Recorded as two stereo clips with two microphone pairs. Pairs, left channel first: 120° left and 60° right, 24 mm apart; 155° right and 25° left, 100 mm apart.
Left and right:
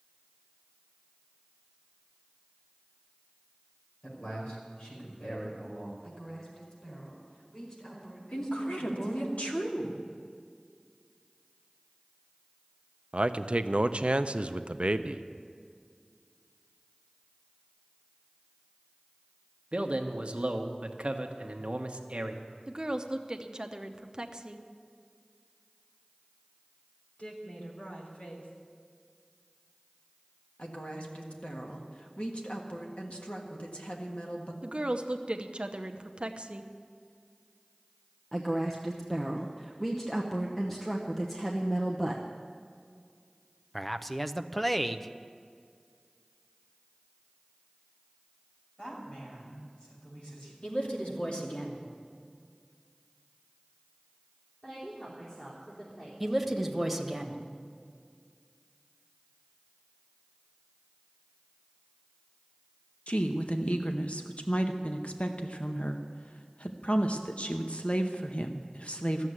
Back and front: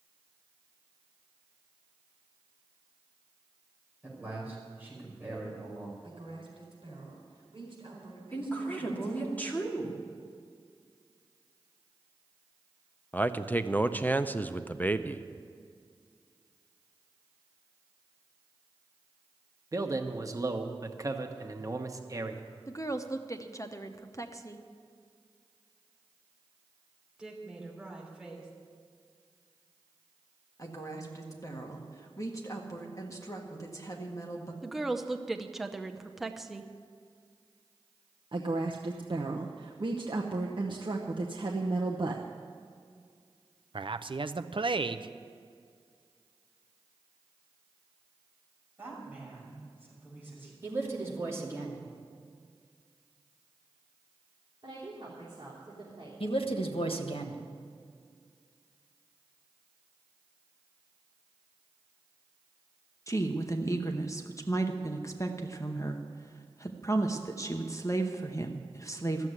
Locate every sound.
4.0 s a man speaking: 95° left, 5.5 m
6.0 s a woman speaking: 60° left, 4.5 m
8.3 s a woman speaking: 130° left, 2 m
13.1 s a man speaking: 85° right, 0.5 m
19.7 s a man speaking: 30° right, 1.1 m
22.7 s a woman speaking: 110° right, 0.8 m
27.2 s a woman speaking: 105° left, 3.5 m
30.6 s a woman speaking: 145° left, 1.8 m
34.6 s a woman speaking: 65° right, 0.8 m
38.3 s a woman speaking: 45° left, 0.9 m
43.7 s a man speaking: 40° left, 0.6 m
48.8 s a woman speaking: 95° left, 6 m
50.6 s a man speaking: 85° left, 3 m
54.6 s a woman speaking: 65° left, 3.5 m
56.2 s a man speaking: 150° right, 1.5 m
63.1 s a woman speaking: 145° left, 0.8 m